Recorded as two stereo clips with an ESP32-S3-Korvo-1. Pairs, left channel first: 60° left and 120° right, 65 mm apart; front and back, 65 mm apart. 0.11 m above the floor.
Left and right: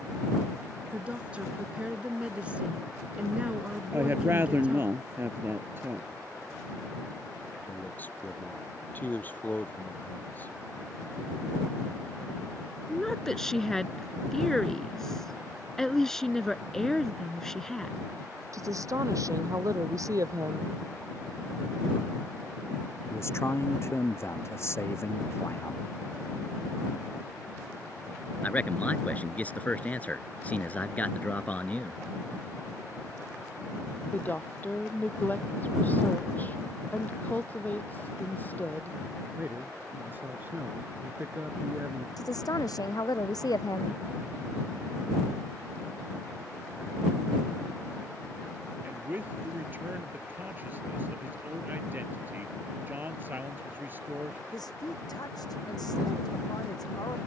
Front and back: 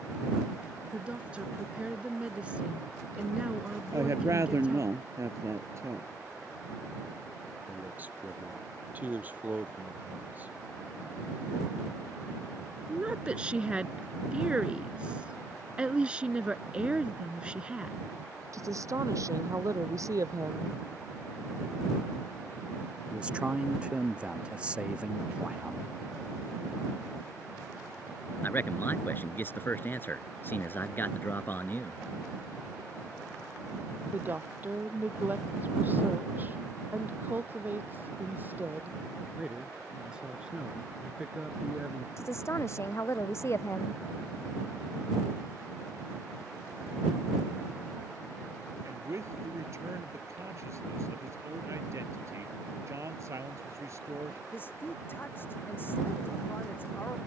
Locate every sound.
0.9 s a woman speaking: 150° right
3.9 s a woman speaking: 165° right
7.7 s a man speaking: 120° left
12.9 s a woman speaking: 135° left
18.5 s a woman speaking: 150° right
23.1 s a man speaking: 105° left
28.4 s a man speaking: 15° left
34.1 s a woman speaking: 120° left
39.4 s a man speaking: 120° right
42.2 s a woman speaking: 45° left
48.8 s a man speaking: 170° right
54.5 s a woman speaking: 55° left